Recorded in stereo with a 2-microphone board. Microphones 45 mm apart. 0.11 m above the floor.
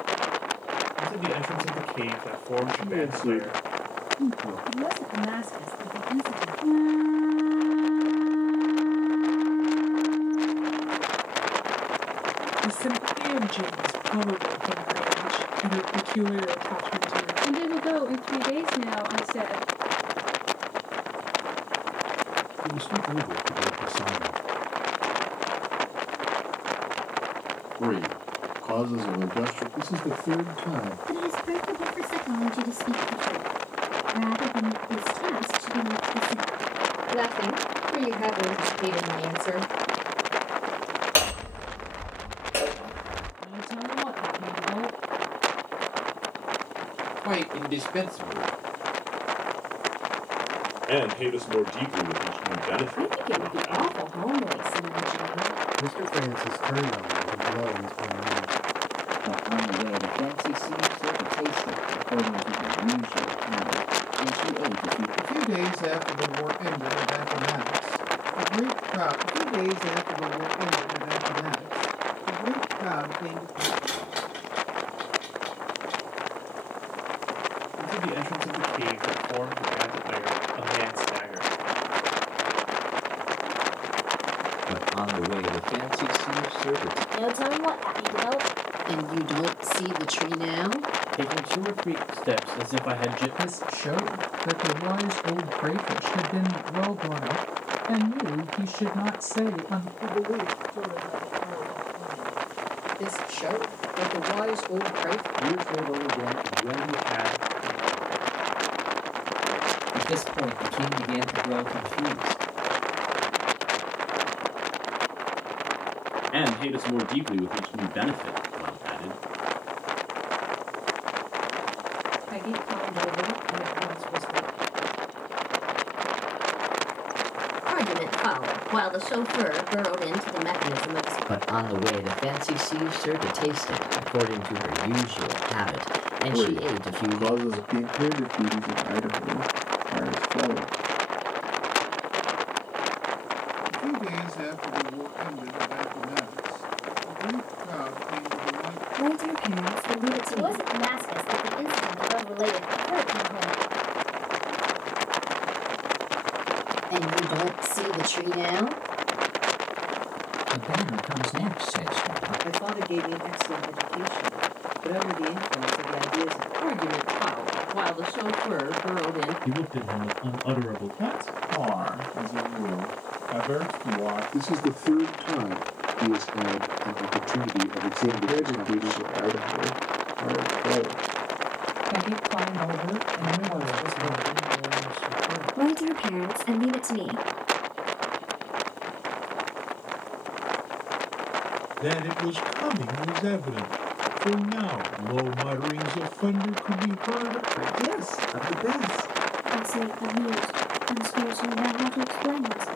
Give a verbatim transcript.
Is it the entrance of the cave that formed Shaban's lair? It wasn't Damascus that the incident. The sympathy of Jane was probably from her age and her peculiar attachment to it. And they will go in three days now, I said. It was not over to go beside me. Three. Causes of industrial. This is the third time. But it is preferable for psychology to speak the truth, rather than that this task should be left to the simple. Nothing, for you have anticipated my answer. Can you tell me what happened, quite indispensable. And hate us more deeply with each new benefit. I think it would be awful homely, Senator Jane. Mister Francis turned on me with a blow in his brain. Upon the way, the fancy seems to taste it according to the usual time, and she ate a few. A few days after the war ended at Appomattox, a great crowd. A few days after the war ended at Appomattox, a great crowd came to. Into the entrance of the cave that formed the bandit lair, a man staggered. But on the way, the fancy seems servant. Now tell me what happened, Bill. And you don't see the tree now? Taking two or three steps as if I had just... This showed that the wise old crayfish had been well brought up and knew he should not say unbelief to a This showed that the wise old crayfish... Years old old again, and when he had... At this point, the king began to grow confused. And hate us more deeply with each new benefit. Peggy climbed over and at once whispered. Argument followed, while the chauffeur burrowed into the mechanism of his... But on the way, the fancy seized her to taste it, according to her usual habit, and Wait, she ate a few... Causes of the imperative duties of Idaho are as follows. A few days after the war ended at Appomattox, a great crowd came to the light... My dear parents, the lead it wasn't Damascus that the incident related occurred to him. And you don't see the tree now? The banner comes next, says Papa. My father gave me an excellent education, but under the influence of the ideas of argument power, while the chauffeur burrowed in. He looked at him with unutterable thoughts. Are, as a rule, averse to watch. This is the third time he has had an opportunity of examining the duties of Idaho are as follows. Peggy climbed over and no one was working. Write to your parents and leave it to me. That it was coming was evident, for now low mutterings of thunder could be heard. Yes, of the best. I say amused, and scarcely know how to explain myself.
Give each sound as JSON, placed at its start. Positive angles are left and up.
{"t": 1.0, "sound": "a man speaking", "side_deg": -45, "distance_m": 2.5}
{"t": 2.6, "sound": "a man speaking", "side_deg": -30, "distance_m": 2.5}
{"t": 4.7, "sound": "a woman speaking", "side_deg": -50, "distance_m": 3.5}
{"t": 6.6, "sound": "a flute", "side_deg": 15, "distance_m": 0.6}
{"t": 12.6, "sound": "a woman speaking", "side_deg": 20, "distance_m": 1.3}
{"t": 17.4, "sound": "a woman speaking", "side_deg": -20, "distance_m": 1.6}
{"t": 22.6, "sound": "a man speaking", "side_deg": 25, "distance_m": 1.5}
{"t": 27.8, "sound": "a man speaking", "side_deg": -15, "distance_m": 1.9}
{"t": 29.8, "sound": "a man speaking", "side_deg": -30, "distance_m": 1.4}
{"t": 31.1, "sound": "a woman speaking", "side_deg": -25, "distance_m": 1.4}
{"t": 37.1, "sound": "a woman speaking", "side_deg": 5, "distance_m": 1.7}
{"t": 41.1, "sound": "hammering", "side_deg": -60, "distance_m": 3.0}
{"t": 43.4, "sound": "a woman speaking", "side_deg": 20, "distance_m": 2.0}
{"t": 47.2, "sound": "a man speaking", "side_deg": -5, "distance_m": 2.0}
{"t": 50.9, "sound": "a man speaking", "side_deg": -10, "distance_m": 2.5}
{"t": 52.9, "sound": "a woman speaking", "side_deg": -40, "distance_m": 2.5}
{"t": 55.8, "sound": "a man speaking", "side_deg": 15, "distance_m": 1.1}
{"t": 59.3, "sound": "a man speaking", "side_deg": -60, "distance_m": 3.0}
{"t": 65.2, "sound": "a man speaking", "side_deg": -30, "distance_m": 3.0}
{"t": 69.2, "sound": "a man speaking", "side_deg": -35, "distance_m": 1.6}
{"t": 73.6, "sound": "a rattle", "side_deg": -20, "distance_m": 1.7}
{"t": 77.8, "sound": "a man speaking", "side_deg": -45, "distance_m": 2.5}
{"t": 84.7, "sound": "a man speaking", "side_deg": -20, "distance_m": 1.8}
{"t": 87.1, "sound": "a woman speaking", "side_deg": -35, "distance_m": 3.5}
{"t": 88.9, "sound": "a woman speaking", "side_deg": -5, "distance_m": 1.2}
{"t": 91.2, "sound": "a man speaking", "side_deg": -35, "distance_m": 2.0}
{"t": 93.4, "sound": "a woman speaking", "side_deg": -60, "distance_m": 3.0}
{"t": 100.0, "sound": "a woman speaking", "side_deg": -60, "distance_m": 3.0}
{"t": 103.0, "sound": "a woman speaking", "side_deg": -10, "distance_m": 2.5}
{"t": 105.4, "sound": "a man speaking", "side_deg": -10, "distance_m": 1.7}
{"t": 109.9, "sound": "a man speaking", "side_deg": 10, "distance_m": 2.5}
{"t": 116.3, "sound": "a man speaking", "side_deg": -30, "distance_m": 1.1}
{"t": 122.3, "sound": "a woman speaking", "side_deg": 10, "distance_m": 1.7}
{"t": 127.7, "sound": "a woman speaking", "side_deg": 15, "distance_m": 1.3}
{"t": 131.3, "sound": "a man speaking", "side_deg": -10, "distance_m": 1.1}
{"t": 136.3, "sound": "a man speaking", "side_deg": -60, "distance_m": 3.0}
{"t": 137.7, "sound": "a man speaking", "side_deg": -55, "distance_m": 2.5}
{"t": 143.7, "sound": "a man speaking", "side_deg": 15, "distance_m": 2.5}
{"t": 149.0, "sound": "a woman speaking", "side_deg": -10, "distance_m": 2.0}
{"t": 150.3, "sound": "a woman speaking", "side_deg": -35, "distance_m": 3.5}
{"t": 156.9, "sound": "a woman speaking", "side_deg": -65, "distance_m": 2.5}
{"t": 160.5, "sound": "a man speaking", "side_deg": 10, "distance_m": 1.7}
{"t": 162.4, "sound": "a man speaking", "side_deg": -50, "distance_m": 3.0}
{"t": 166.6, "sound": "a woman speaking", "side_deg": -35, "distance_m": 1.7}
{"t": 169.4, "sound": "a man speaking", "side_deg": 25, "distance_m": 1.2}
{"t": 171.0, "sound": "a man speaking", "side_deg": -55, "distance_m": 2.5}
{"t": 174.3, "sound": "a man speaking", "side_deg": -25, "distance_m": 2.5}
{"t": 178.0, "sound": "a man speaking", "side_deg": -35, "distance_m": 2.0}
{"t": 181.9, "sound": "a woman speaking", "side_deg": -50, "distance_m": 3.0}
{"t": 183.2, "sound": "a man speaking", "side_deg": -40, "distance_m": 2.5}
{"t": 185.6, "sound": "a woman speaking", "side_deg": -15, "distance_m": 1.5}
{"t": 191.8, "sound": "a man speaking", "side_deg": 15, "distance_m": 1.1}
{"t": 197.6, "sound": "a woman speaking", "side_deg": 25, "distance_m": 1.7}
{"t": 199.5, "sound": "a woman speaking", "side_deg": -45, "distance_m": 2.0}